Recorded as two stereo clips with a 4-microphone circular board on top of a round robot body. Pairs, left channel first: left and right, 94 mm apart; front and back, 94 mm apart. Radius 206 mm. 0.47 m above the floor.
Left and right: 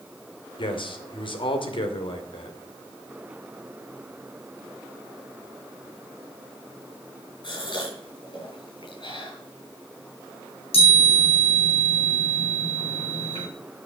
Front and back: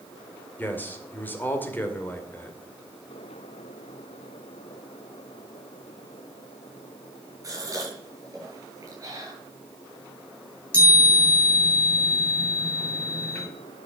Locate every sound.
0.6 s a man speaking: 70° left, 2.5 m
7.4 s a gasp: 125° left, 6 m
10.7 s a chime: 80° left, 8.5 m